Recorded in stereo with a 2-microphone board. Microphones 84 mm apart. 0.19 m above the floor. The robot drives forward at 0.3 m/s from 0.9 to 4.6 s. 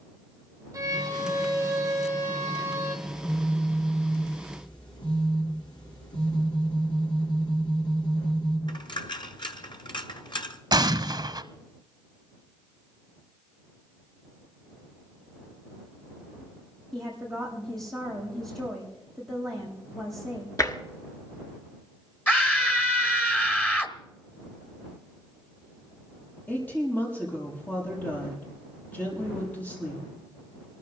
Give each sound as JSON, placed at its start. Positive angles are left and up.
{"t": 0.7, "sound": "a violin", "side_deg": -40, "distance_m": 2.0}
{"t": 3.0, "sound": "a phone buzzing", "side_deg": 70, "distance_m": 6.0}
{"t": 8.7, "sound": "a dropped coin", "side_deg": 65, "distance_m": 1.2}
{"t": 10.7, "sound": "an explosion", "side_deg": -60, "distance_m": 0.6}
{"t": 16.9, "sound": "a woman speaking", "side_deg": 5, "distance_m": 7.0}
{"t": 20.6, "sound": "tapping", "side_deg": 40, "distance_m": 1.2}
{"t": 22.3, "sound": "a scream", "side_deg": 20, "distance_m": 1.0}
{"t": 26.5, "sound": "a woman speaking", "side_deg": 20, "distance_m": 6.0}